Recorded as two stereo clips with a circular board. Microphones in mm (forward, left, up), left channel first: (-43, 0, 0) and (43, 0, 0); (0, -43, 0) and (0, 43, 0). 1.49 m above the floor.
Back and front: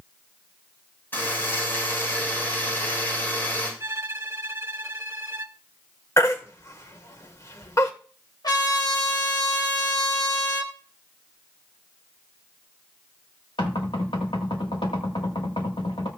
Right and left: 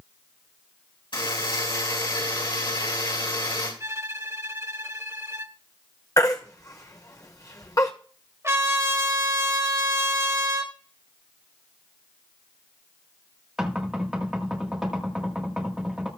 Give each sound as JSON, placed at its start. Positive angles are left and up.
{"t": 1.1, "sound": "a buzzer", "azimuth_deg": -110, "distance_m": 7.5}
{"t": 3.8, "sound": "a violin", "azimuth_deg": 50, "distance_m": 1.7}
{"t": 6.2, "sound": "a baby crying", "azimuth_deg": -130, "distance_m": 2.0}
{"t": 8.4, "sound": "a trumpet", "azimuth_deg": 145, "distance_m": 2.5}
{"t": 13.6, "sound": "knocking", "azimuth_deg": 175, "distance_m": 2.5}